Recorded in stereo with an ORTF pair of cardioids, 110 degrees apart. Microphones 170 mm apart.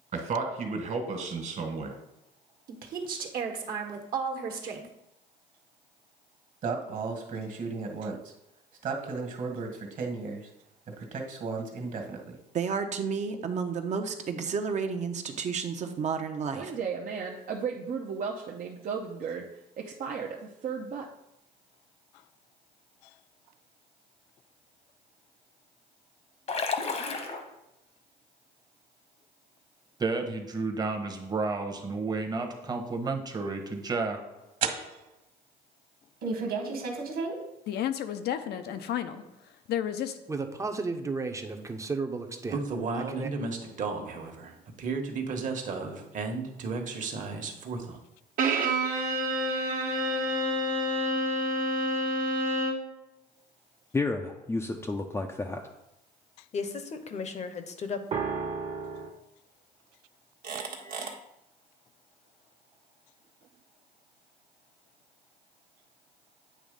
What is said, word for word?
I thought he would help us in some way. He pinched Eric's arm with all her strength. Stop all spring shooting at once. Stop killing shorebirds for ten years and protect swans indefinitely. They are to me among the most exhilarating institutions of modern life. One day a man, a great brute of a Welshman named Gogengerd, expired at the third butt. Dad, he drew down his brows in a way not complimentary to Jack. Can you forget you said such a thing? The answer was definite and final. Their resist- With a positive duration of considerable extent. Both the wild and domestic dog, however, appeared to be possessed of and to exercise forethought. Vera used it to look like that. The assistant commissioner had stood up.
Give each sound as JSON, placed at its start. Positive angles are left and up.
{"t": 0.1, "sound": "a man speaking", "azimuth_deg": -45, "distance_m": 1.8}
{"t": 2.7, "sound": "a woman speaking", "azimuth_deg": -60, "distance_m": 1.4}
{"t": 6.6, "sound": "a man speaking", "azimuth_deg": -50, "distance_m": 1.7}
{"t": 12.6, "sound": "a woman speaking", "azimuth_deg": -45, "distance_m": 0.8}
{"t": 16.6, "sound": "a woman speaking", "azimuth_deg": -55, "distance_m": 0.8}
{"t": 26.5, "sound": "a splash", "azimuth_deg": 40, "distance_m": 1.0}
{"t": 30.0, "sound": "a man speaking", "azimuth_deg": -25, "distance_m": 1.0}
{"t": 34.6, "sound": "tearing paper", "azimuth_deg": -50, "distance_m": 1.8}
{"t": 36.2, "sound": "a woman speaking", "azimuth_deg": -60, "distance_m": 1.7}
{"t": 37.7, "sound": "a woman speaking", "azimuth_deg": 70, "distance_m": 0.7}
{"t": 40.3, "sound": "a man speaking", "azimuth_deg": -20, "distance_m": 0.8}
{"t": 42.5, "sound": "a man speaking", "azimuth_deg": -50, "distance_m": 1.4}
{"t": 48.4, "sound": "a violin", "azimuth_deg": -55, "distance_m": 1.1}
{"t": 53.9, "sound": "a man speaking", "azimuth_deg": 15, "distance_m": 0.5}
{"t": 56.5, "sound": "a woman speaking", "azimuth_deg": 40, "distance_m": 0.9}
{"t": 58.1, "sound": "a piano", "azimuth_deg": -40, "distance_m": 1.1}
{"t": 60.4, "sound": "a squeak", "azimuth_deg": -65, "distance_m": 1.4}